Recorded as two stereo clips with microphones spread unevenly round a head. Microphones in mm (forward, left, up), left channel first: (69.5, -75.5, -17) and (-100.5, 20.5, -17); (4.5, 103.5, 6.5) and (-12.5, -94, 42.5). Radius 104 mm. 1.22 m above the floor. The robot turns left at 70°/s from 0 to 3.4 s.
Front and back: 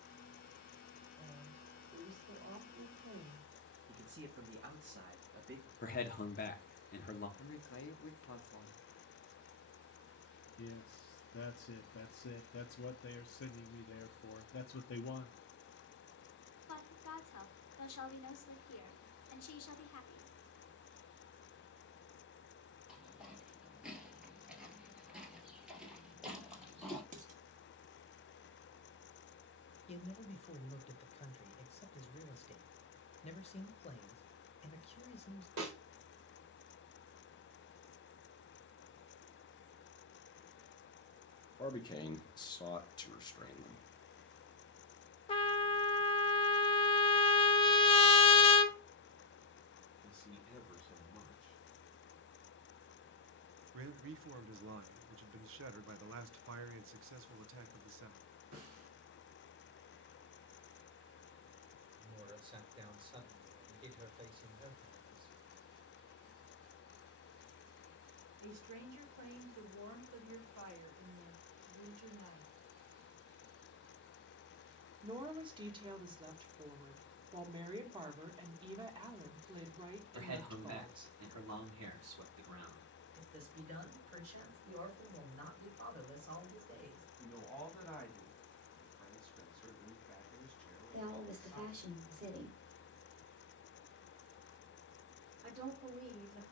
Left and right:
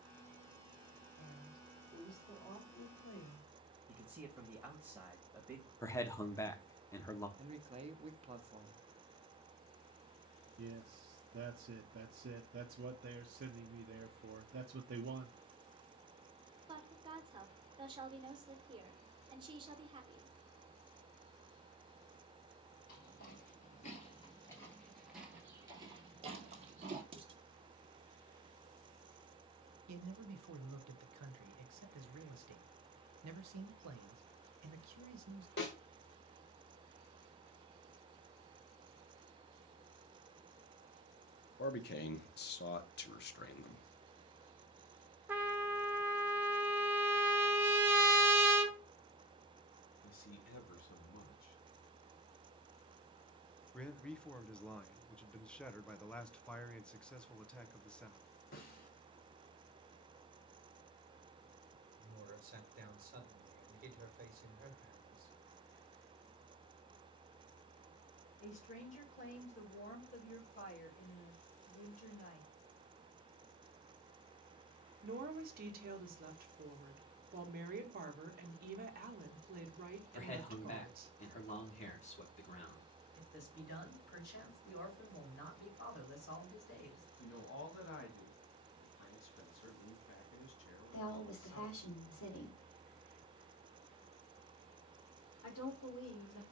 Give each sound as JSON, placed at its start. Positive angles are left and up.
{"t": 1.2, "sound": "a woman speaking", "azimuth_deg": -105, "distance_m": 2.5}
{"t": 3.9, "sound": "a man speaking", "azimuth_deg": 180, "distance_m": 1.5}
{"t": 5.8, "sound": "a man speaking", "azimuth_deg": 15, "distance_m": 0.8}
{"t": 7.4, "sound": "a man speaking", "azimuth_deg": -30, "distance_m": 0.8}
{"t": 10.6, "sound": "a man speaking", "azimuth_deg": -50, "distance_m": 0.6}
{"t": 16.7, "sound": "a woman speaking", "azimuth_deg": -25, "distance_m": 1.0}
{"t": 22.9, "sound": "footsteps", "azimuth_deg": 65, "distance_m": 1.5}
{"t": 27.1, "sound": "dishes clattering", "azimuth_deg": -160, "distance_m": 1.2}
{"t": 29.9, "sound": "a man speaking", "azimuth_deg": -90, "distance_m": 0.9}
{"t": 35.6, "sound": "a snare drum", "azimuth_deg": 130, "distance_m": 2.0}
{"t": 41.6, "sound": "a man speaking", "azimuth_deg": 40, "distance_m": 0.7}
{"t": 45.3, "sound": "a trumpet", "azimuth_deg": -50, "distance_m": 0.6}
{"t": 50.0, "sound": "a man speaking", "azimuth_deg": 55, "distance_m": 1.1}
{"t": 53.7, "sound": "a man speaking", "azimuth_deg": 165, "distance_m": 0.6}
{"t": 58.5, "sound": "a snare drum", "azimuth_deg": 125, "distance_m": 1.4}
{"t": 62.0, "sound": "a man speaking", "azimuth_deg": -145, "distance_m": 1.4}
{"t": 68.4, "sound": "a woman speaking", "azimuth_deg": 140, "distance_m": 2.0}
{"t": 75.0, "sound": "a woman speaking", "azimuth_deg": -145, "distance_m": 1.2}
{"t": 80.1, "sound": "a man speaking", "azimuth_deg": 135, "distance_m": 1.9}
{"t": 83.2, "sound": "a man speaking", "azimuth_deg": 130, "distance_m": 3.5}
{"t": 87.2, "sound": "a man speaking", "azimuth_deg": 55, "distance_m": 1.3}
{"t": 90.9, "sound": "a woman speaking", "azimuth_deg": 100, "distance_m": 2.5}
{"t": 95.4, "sound": "a woman speaking", "azimuth_deg": 90, "distance_m": 2.0}